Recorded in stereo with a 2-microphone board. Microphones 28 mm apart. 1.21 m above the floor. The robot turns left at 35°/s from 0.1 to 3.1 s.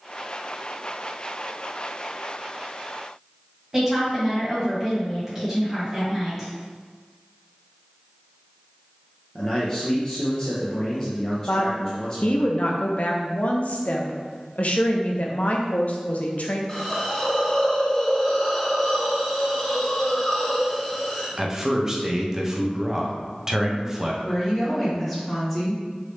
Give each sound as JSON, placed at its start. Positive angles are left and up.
{"t": 3.7, "sound": "a woman speaking", "side_deg": -15, "distance_m": 1.6}
{"t": 9.3, "sound": "a man speaking", "side_deg": 25, "distance_m": 0.6}
{"t": 11.5, "sound": "a woman speaking", "side_deg": 60, "distance_m": 0.5}
{"t": 16.7, "sound": "a hiss", "side_deg": 20, "distance_m": 0.9}
{"t": 21.4, "sound": "a man speaking", "side_deg": -20, "distance_m": 0.6}
{"t": 24.2, "sound": "a woman speaking", "side_deg": 0, "distance_m": 1.3}